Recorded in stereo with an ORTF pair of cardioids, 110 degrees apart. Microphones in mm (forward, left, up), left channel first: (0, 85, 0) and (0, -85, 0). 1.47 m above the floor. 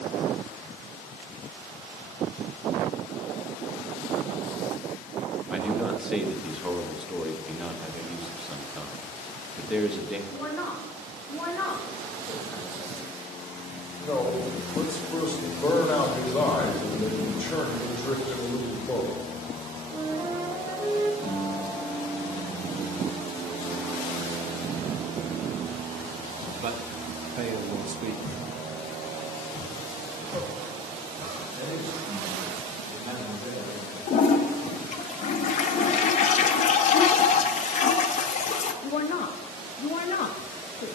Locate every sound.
5.5 s a man speaking: 5° right, 0.7 m
10.3 s a woman speaking: 10° left, 1.7 m
14.0 s a man speaking: 5° left, 1.8 m
19.9 s a flute: 20° right, 0.7 m
21.2 s a piano: 5° right, 2.0 m
26.6 s a man speaking: 45° right, 0.6 m
28.2 s a pop: 45° right, 2 m
31.5 s a man speaking: 55° right, 1.5 m
34.1 s a toilet flushing: 45° left, 0.5 m
38.8 s a woman speaking: 45° left, 0.7 m